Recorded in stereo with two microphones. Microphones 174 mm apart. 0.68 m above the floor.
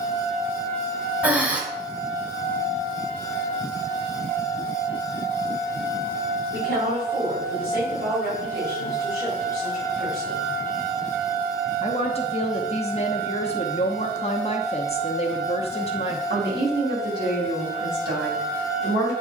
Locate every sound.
1.2 s breathing: 10° right (ahead or behind), 1.2 m
6.5 s a woman speaking: 55° right (ahead or behind), 4 m
11.8 s a woman speaking: 35° left (ahead or behind), 0.8 m
16.3 s a woman speaking: 80° right, 3.5 m